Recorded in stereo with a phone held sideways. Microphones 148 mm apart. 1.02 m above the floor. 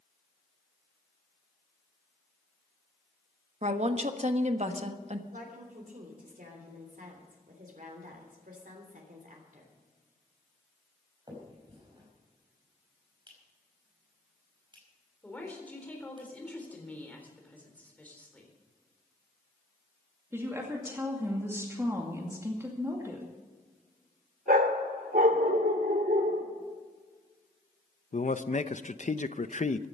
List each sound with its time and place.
3.6 s a woman speaking: 50° right (ahead or behind), 1.2 m
5.3 s a woman speaking: 65° right (ahead or behind), 3 m
11.3 s a finger snap: 35° right (ahead or behind), 5 m
15.2 s a woman speaking: 10° left (ahead or behind), 4 m
20.3 s a woman speaking: 20° right (ahead or behind), 2 m
24.5 s a dog barking: 70° right (ahead or behind), 1.3 m
28.1 s a man speaking: 55° left (ahead or behind), 0.6 m